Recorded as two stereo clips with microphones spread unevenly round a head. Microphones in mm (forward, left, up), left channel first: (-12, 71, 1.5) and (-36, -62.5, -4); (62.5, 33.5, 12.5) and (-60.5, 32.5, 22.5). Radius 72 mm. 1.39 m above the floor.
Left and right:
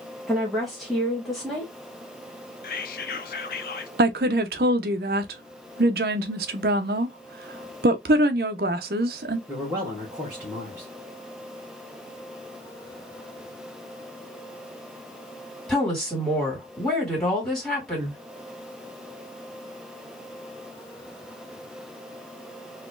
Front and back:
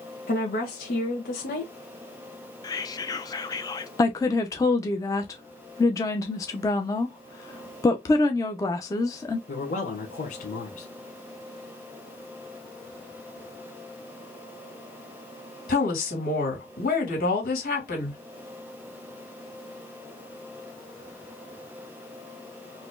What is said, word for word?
Can I rest here this night? I could have told you that, rejoined Mister Brownlow, but put on your glasses and... We were well on our course to Mars. Tell us some more. Where did all this happen?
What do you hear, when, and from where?
0.3 s a woman speaking: 10° right, 1.3 m
2.6 s whispering: 55° left, 0.7 m
4.0 s a woman speaking: 70° right, 0.7 m
9.5 s a man speaking: 20° right, 1.5 m
15.7 s a woman speaking: 5° right, 2.5 m